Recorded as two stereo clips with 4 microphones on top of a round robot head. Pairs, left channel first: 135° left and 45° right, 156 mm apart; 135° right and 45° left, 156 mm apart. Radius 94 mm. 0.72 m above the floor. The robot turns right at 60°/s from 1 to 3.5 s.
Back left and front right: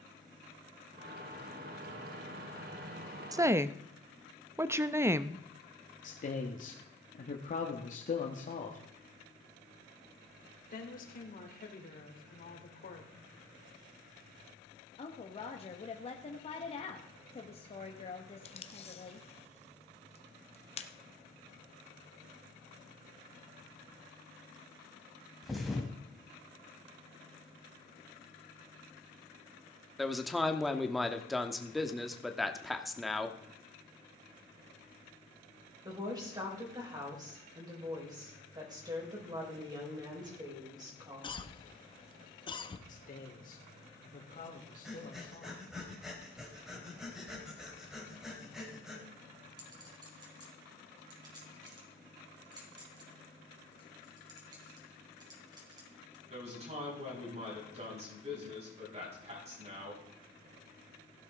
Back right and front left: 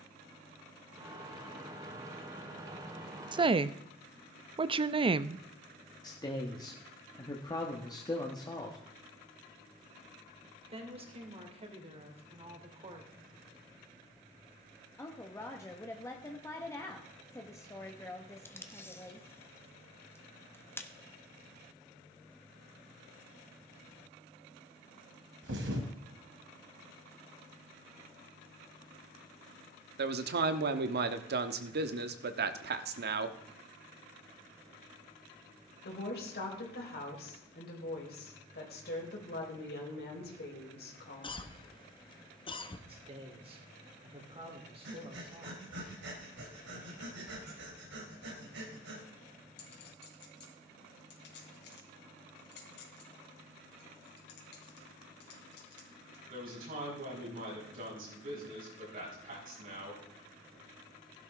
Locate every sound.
3.3 s a woman speaking: 5° left, 0.5 m; by 5.5 s 20° left, 0.5 m
6.0 s a man speaking: 165° left, 1.3 m
10.7 s a woman speaking: 100° left, 2.5 m
15.0 s a woman speaking: 160° left, 1.3 m
18.4 s tape being pulled: 155° left, 1.1 m
25.4 s a thud: 45° left, 2.5 m
30.0 s a man speaking: 45° left, 1.1 m
35.9 s a woman speaking: 110° right, 4.5 m
41.2 s a cough: straight behind, 1.2 m
42.9 s a man speaking: 100° left, 3.5 m
44.9 s breathing: 40° left, 3.5 m
49.6 s a clink: 110° right, 3.5 m
56.3 s a man speaking: 5° left, 6.5 m